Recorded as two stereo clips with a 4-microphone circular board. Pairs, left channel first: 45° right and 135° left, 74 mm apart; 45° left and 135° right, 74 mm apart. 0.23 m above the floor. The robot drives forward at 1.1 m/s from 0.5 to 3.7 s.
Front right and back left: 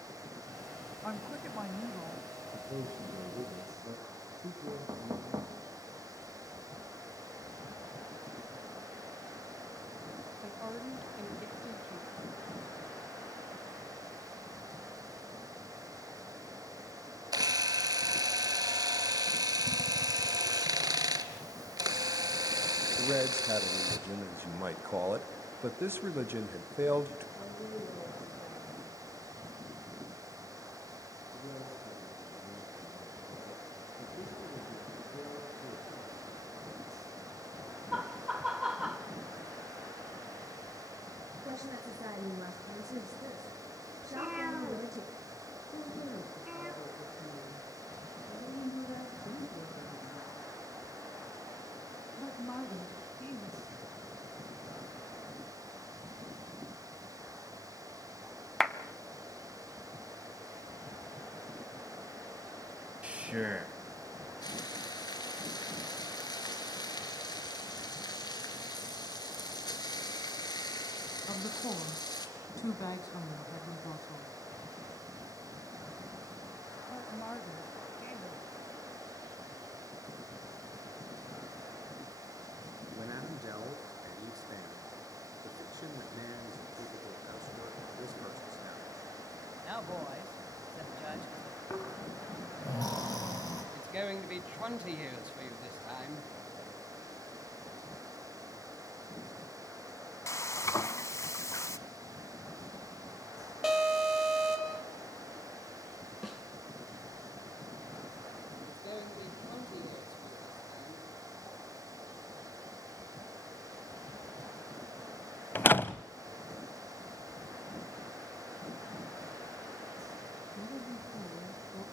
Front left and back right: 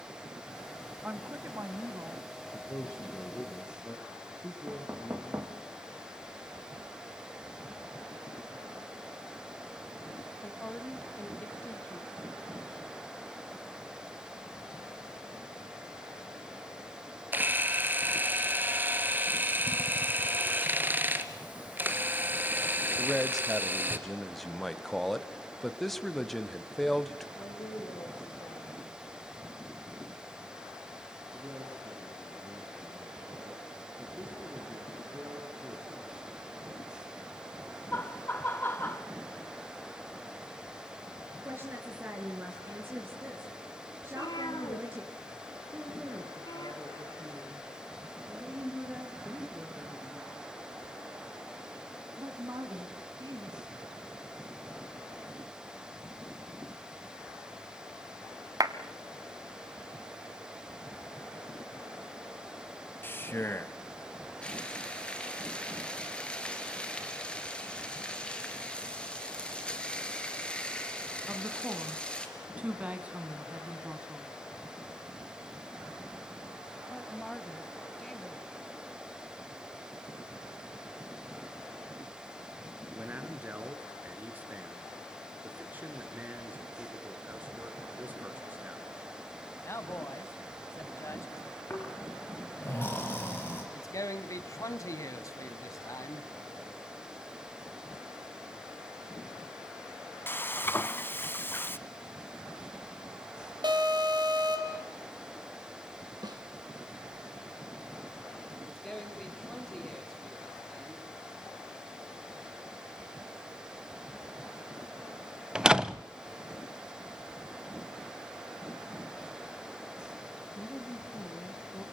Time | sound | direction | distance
1.0 | a woman speaking | 100° right | 1.1 m
2.5 | a man speaking | 105° left | 3.5 m
4.7 | knocking | 175° left | 2.5 m
10.4 | a woman speaking | 85° left | 1.1 m
17.3 | a camera shutter | 165° left | 1.6 m
23.0 | a man speaking | 130° left | 1.2 m
27.4 | a woman speaking | 10° left | 5.5 m
31.3 | a man speaking | 70° right | 3 m
37.9 | laughter | 65° left | 1.0 m
41.4 | a woman speaking | 170° left | 3 m
44.0 | a cat meowing | 60° left | 1.9 m
45.7 | a woman speaking | 65° right | 5 m
52.2 | a woman speaking | 105° right | 2.5 m
58.6 | a clap | 130° right | 1.4 m
63.0 | a man speaking | 75° left | 1.3 m
64.4 | frying | 30° right | 3 m
71.3 | a woman speaking | 65° right | 2 m
76.9 | a woman speaking | 25° right | 1.0 m
83.0 | a man speaking | 160° left | 3.5 m
89.6 | a man speaking | 75° left | 2 m
91.7 | snoring | 10° right | 6 m
93.7 | a man speaking | 70° left | 1.4 m
100.3 | frying | 10° right | 0.9 m
103.6 | an alarm | 140° right | 4 m
106.2 | a snare drum | 135° right | 1.3 m
108.7 | a man speaking | 35° right | 4.5 m
115.5 | a door slam | 65° right | 0.7 m
120.5 | a woman speaking | 10° right | 1.6 m